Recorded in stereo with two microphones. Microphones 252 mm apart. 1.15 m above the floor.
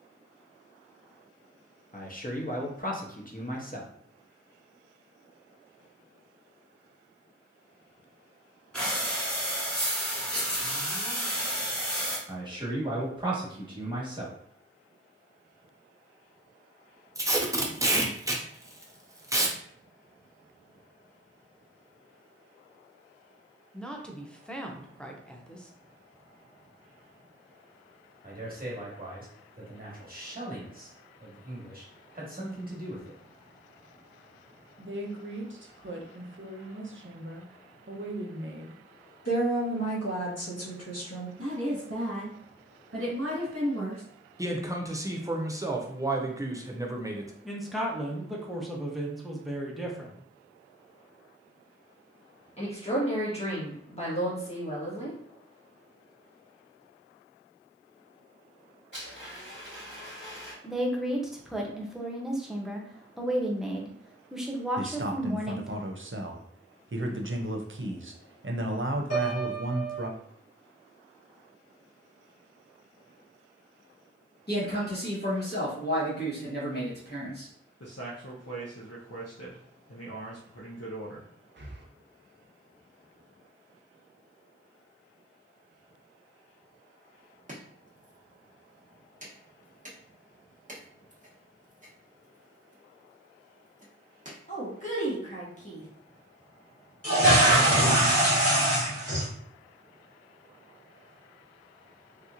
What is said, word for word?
I assure you I will prosecute you myself. I assure you I will prosecute you myself. Not to be found, cried Athos. I dare say likewise that the natural shelliness of the English had something to do with it. They agreed to put in Florina's chamber a waiting maid. Thereof am I glad, said Sir Tristram. That is bad, but it might have been worse. He had come to see for himself why the goose had never made it. In Scotland, the course of events was very different. An Extraordinary Dream by Lord C. Wellesley. They agreed to put in Florina's chamber a waiting maid who should watch her from morning. They stopped in front of Otto's cell. He heard the jingle of keys, and then a loud rattle of one thrup. He had come to see for himself why the goose had never made its appearance. The sacks were placed as requested, and the arms put in good order. Oh, goody, cried Keith.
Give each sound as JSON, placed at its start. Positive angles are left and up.
{"t": 1.9, "sound": "a man speaking", "side_deg": 35, "distance_m": 0.7}
{"t": 8.7, "sound": "breathing", "side_deg": 5, "distance_m": 1.2}
{"t": 12.3, "sound": "a man speaking", "side_deg": -20, "distance_m": 1.2}
{"t": 17.1, "sound": "tape being pulled", "side_deg": -15, "distance_m": 0.5}
{"t": 23.7, "sound": "a woman speaking", "side_deg": 5, "distance_m": 0.5}
{"t": 28.2, "sound": "a man speaking", "side_deg": -35, "distance_m": 1.2}
{"t": 34.8, "sound": "a woman speaking", "side_deg": -50, "distance_m": 0.7}
{"t": 39.2, "sound": "a woman speaking", "side_deg": 80, "distance_m": 1.3}
{"t": 41.4, "sound": "a woman speaking", "side_deg": -65, "distance_m": 1.3}
{"t": 44.4, "sound": "a man speaking", "side_deg": -15, "distance_m": 0.5}
{"t": 47.5, "sound": "a man speaking", "side_deg": 0, "distance_m": 0.8}
{"t": 52.6, "sound": "a woman speaking", "side_deg": 25, "distance_m": 1.3}
{"t": 58.9, "sound": "a blender", "side_deg": 45, "distance_m": 1.9}
{"t": 60.6, "sound": "a woman speaking", "side_deg": 0, "distance_m": 0.6}
{"t": 64.8, "sound": "a man speaking", "side_deg": -50, "distance_m": 0.5}
{"t": 69.1, "sound": "a piano", "side_deg": 85, "distance_m": 1.4}
{"t": 74.5, "sound": "a man speaking", "side_deg": 40, "distance_m": 1.3}
{"t": 77.8, "sound": "a man speaking", "side_deg": 70, "distance_m": 0.6}
{"t": 81.6, "sound": "breathing", "side_deg": -45, "distance_m": 0.5}
{"t": 87.5, "sound": "chopping", "side_deg": -30, "distance_m": 0.8}
{"t": 94.5, "sound": "a woman speaking", "side_deg": 30, "distance_m": 1.2}
{"t": 97.0, "sound": "a toilet flushing", "side_deg": 70, "distance_m": 1.6}